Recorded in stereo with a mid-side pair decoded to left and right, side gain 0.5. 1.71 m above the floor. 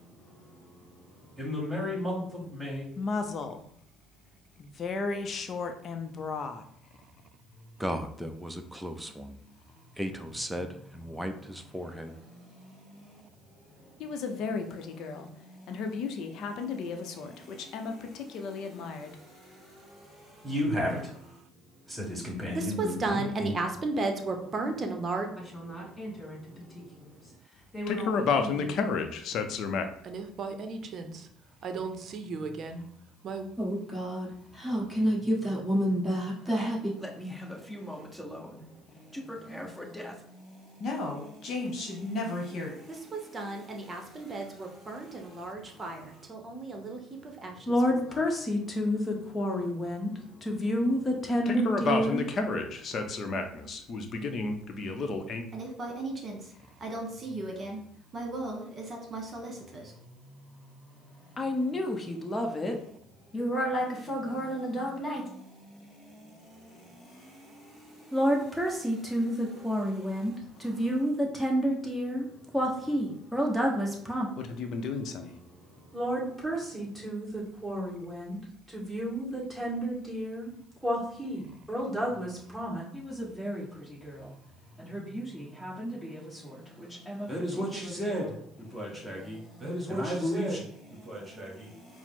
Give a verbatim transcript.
In the merry month of May. Muzzle. Very short and broad. God, that was a close one, Ato said and wiped his forehead. She was a very pretty girl, and her beauty happened to be of a sort which Emma particularly admired. You have it, said his companion. This was done, and the aspen beds were burnt in a large... I shall not enter into particulars. They Take her about in the carriage, said Sir Mac. And if by any chance I don't see you again, my... Oh God, how can I give that woman back the happy... Let me have a few moments alone to prepare for death. No, James should never hear it. This was done, and the aspen beds were burnt in a large fire, till only a little heap of ashes... Lord Percy to the quarry went, to view the tending... Take her about in the carriage, said Sir Magnus, who was beginning to be a little angry. And if by any chance I don't see you again, my will is at my solicitor's. I knew he'd love it. You roar like a foghorn on a dark night. Lord Percy to the quarry went, to view the tender deer, quoth he. Earl Douglas prompt. What have you been doing, sonny? Lord Percy to the quarry went, to view the tender deer, quoth he. Earl Douglas prompt. He was a very pretty girl, and her beauty happened to be of a sort which Emma... That is what she said, replied Shaggy. That is what she said, replied Shaggy.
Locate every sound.
1.4 s a man speaking: 15° right, 2 m
3.0 s a woman speaking: 45° left, 0.5 m
7.8 s a man speaking: straight ahead, 0.5 m
14.0 s a woman speaking: 65° left, 0.6 m
20.4 s a man speaking: 15° right, 2.5 m
22.6 s a woman speaking: 35° right, 0.8 m
25.4 s a woman speaking: 15° left, 2 m
27.9 s a man speaking: 65° left, 0.5 m
30.0 s a woman speaking: 50° right, 0.6 m
33.6 s a woman speaking: straight ahead, 1.5 m
37.0 s a man speaking: 5° left, 1.1 m
40.8 s a woman speaking: 60° left, 1.0 m
42.9 s a woman speaking: 30° right, 0.9 m
47.7 s a woman speaking: 25° left, 0.9 m
51.5 s a man speaking: 50° left, 0.7 m
55.5 s a woman speaking: 40° right, 1.2 m
61.4 s a woman speaking: 25° left, 0.7 m
63.3 s a woman speaking: 35° left, 1.4 m
68.1 s a woman speaking: 5° left, 1.2 m
74.4 s a man speaking: 65° left, 0.6 m
75.9 s a woman speaking: straight ahead, 1.9 m
82.9 s a woman speaking: 5° left, 1.4 m
87.3 s a man speaking: 10° left, 1.2 m
89.6 s a man speaking: 25° right, 1.4 m